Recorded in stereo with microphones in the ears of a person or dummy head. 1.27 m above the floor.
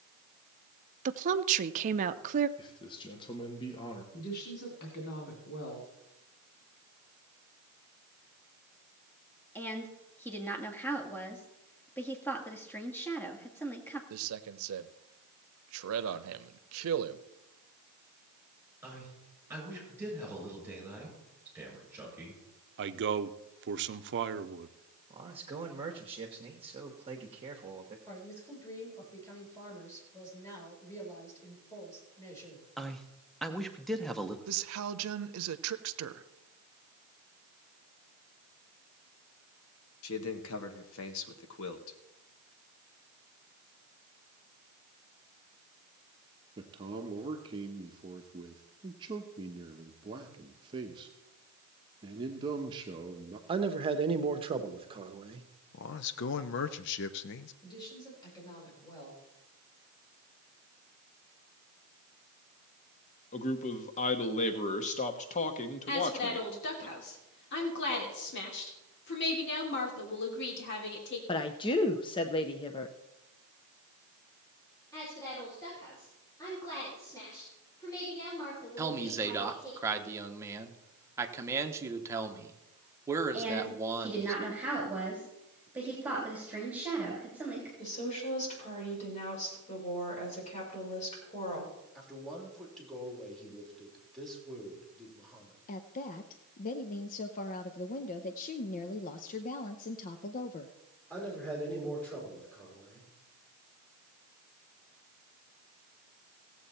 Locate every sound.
1.1 s a woman speaking: 45° right (ahead or behind), 0.6 m
2.6 s a man speaking: 25° left (ahead or behind), 1.2 m
4.1 s a woman speaking: 65° left (ahead or behind), 2.5 m
9.6 s a woman speaking: 10° left (ahead or behind), 1.9 m
14.1 s a man speaking: 85° right, 0.7 m
18.8 s a man speaking: 10° right (ahead or behind), 7 m
22.8 s a man speaking: 55° right (ahead or behind), 0.6 m
25.1 s a man speaking: 25° right (ahead or behind), 1.1 m
28.1 s a woman speaking: 15° left (ahead or behind), 4.5 m
32.8 s a man speaking: 5° left (ahead or behind), 0.8 m
34.5 s a woman speaking: 75° right (ahead or behind), 0.7 m
40.0 s a man speaking: 75° left (ahead or behind), 1.4 m
46.6 s a man speaking: 30° right (ahead or behind), 0.9 m
53.5 s a man speaking: 25° right (ahead or behind), 0.9 m
55.7 s a man speaking: 60° left (ahead or behind), 0.6 m
57.6 s a woman speaking: 20° left (ahead or behind), 5 m
63.3 s a man speaking: 40° left (ahead or behind), 1.1 m
65.9 s a woman speaking: 60° left (ahead or behind), 2.5 m
71.3 s a woman speaking: 25° left (ahead or behind), 0.6 m
74.9 s a woman speaking: 15° left (ahead or behind), 4 m
78.8 s a man speaking: 15° right (ahead or behind), 1.1 m
83.3 s a woman speaking: 10° right (ahead or behind), 3 m
87.8 s a woman speaking: 35° left (ahead or behind), 5.5 m
92.0 s a man speaking: centre (ahead or behind), 3 m
95.7 s a woman speaking: 40° left (ahead or behind), 0.7 m
101.1 s a man speaking: 5° left (ahead or behind), 5 m